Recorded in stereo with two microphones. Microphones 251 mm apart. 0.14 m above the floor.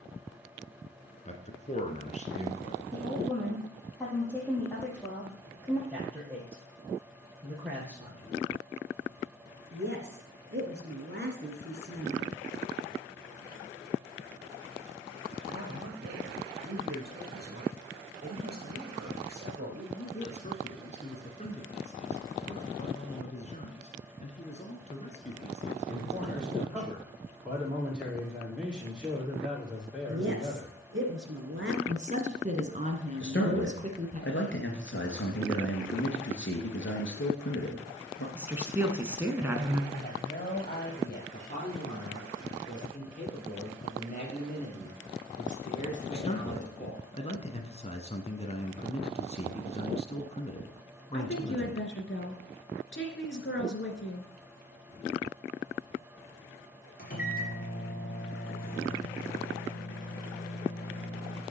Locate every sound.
1.2 s a man speaking: 30° left (ahead or behind), 1.4 m
2.9 s a woman speaking: 5° left (ahead or behind), 5 m
5.9 s a man speaking: 10° right (ahead or behind), 5 m
9.7 s a woman speaking: 45° right (ahead or behind), 2 m
15.5 s a man speaking: 40° right (ahead or behind), 4 m
19.9 s a man speaking: 30° left (ahead or behind), 1.5 m
25.9 s a man speaking: 5° right (ahead or behind), 5 m
30.1 s a woman speaking: 50° right (ahead or behind), 2 m
31.9 s a woman speaking: 30° right (ahead or behind), 1.5 m
33.2 s a man speaking: 50° left (ahead or behind), 2 m
38.4 s a woman speaking: 10° right (ahead or behind), 1.2 m
39.9 s a man speaking: 35° left (ahead or behind), 3.5 m
41.3 s a man speaking: 30° left (ahead or behind), 3.5 m
46.1 s a man speaking: 25° left (ahead or behind), 1.1 m
51.1 s a woman speaking: 50° left (ahead or behind), 2.0 m
57.0 s a microwave: 35° left (ahead or behind), 2 m